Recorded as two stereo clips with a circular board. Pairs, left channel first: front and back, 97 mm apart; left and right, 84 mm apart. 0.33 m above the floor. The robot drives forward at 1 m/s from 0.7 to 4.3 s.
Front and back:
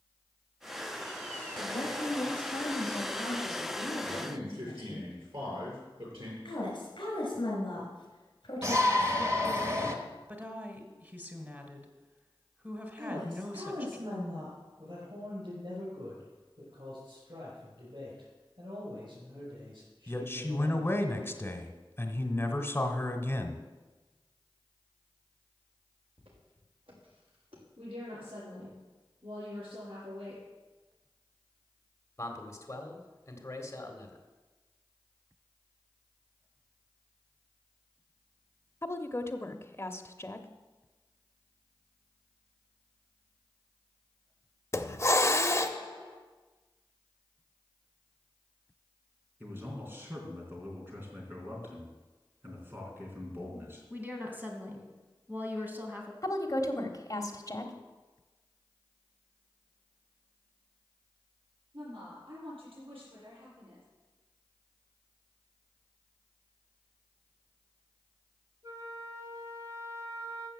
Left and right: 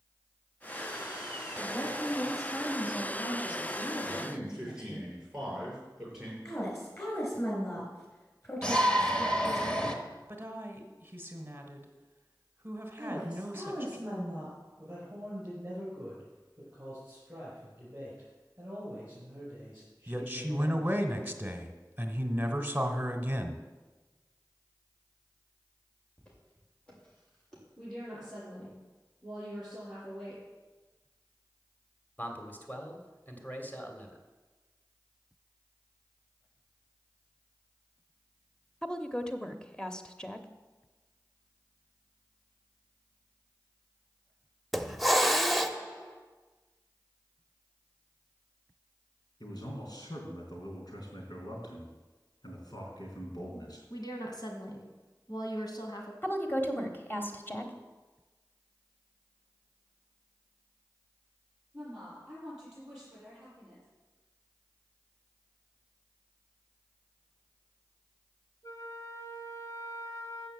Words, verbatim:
fifteen eighty-five obtained. Alice, Alice, my love. Protest. But I, he soon added, who have had Alice, no such. Alice, my love. For that horn did never good, but caused strife and debate, and always in her days. Yet she went away next day, and he never saw her again. We dare not suddenly, while you are still half awake. Vampa was twelve, and Teresa eleven. How will you go to work? Asked Jack. He was almost certain that the little dressmaker loved him, and the thought gave him boldness. We dare not suddenly, while you are still half awake. How will you go to work? Asked Jack. Mama, I want you to wish for their happiness.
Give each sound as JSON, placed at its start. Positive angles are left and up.
{"t": 1.6, "sound": "a woman speaking", "azimuth_deg": 30, "distance_m": 7.0}
{"t": 4.1, "sound": "a man speaking", "azimuth_deg": -170, "distance_m": 7.0}
{"t": 6.5, "sound": "a woman speaking", "azimuth_deg": 35, "distance_m": 5.5}
{"t": 8.6, "sound": "a shout", "azimuth_deg": 160, "distance_m": 1.1}
{"t": 10.3, "sound": "a woman speaking", "azimuth_deg": -125, "distance_m": 1.7}
{"t": 13.0, "sound": "a woman speaking", "azimuth_deg": -160, "distance_m": 6.0}
{"t": 14.8, "sound": "a man speaking", "azimuth_deg": -165, "distance_m": 5.5}
{"t": 20.1, "sound": "a man speaking", "azimuth_deg": -40, "distance_m": 1.2}
{"t": 26.2, "sound": "footsteps", "azimuth_deg": 165, "distance_m": 6.5}
{"t": 27.8, "sound": "a woman speaking", "azimuth_deg": 180, "distance_m": 6.0}
{"t": 32.2, "sound": "a man speaking", "azimuth_deg": 35, "distance_m": 1.9}
{"t": 38.8, "sound": "a woman speaking", "azimuth_deg": 20, "distance_m": 0.9}
{"t": 44.7, "sound": "a hiss", "azimuth_deg": 0, "distance_m": 0.8}
{"t": 49.4, "sound": "a man speaking", "azimuth_deg": 115, "distance_m": 3.5}
{"t": 53.9, "sound": "a woman speaking", "azimuth_deg": 110, "distance_m": 2.5}
{"t": 56.2, "sound": "a woman speaking", "azimuth_deg": 35, "distance_m": 1.6}
{"t": 61.7, "sound": "a woman speaking", "azimuth_deg": -175, "distance_m": 7.0}
{"t": 68.6, "sound": "a flute", "azimuth_deg": 135, "distance_m": 1.6}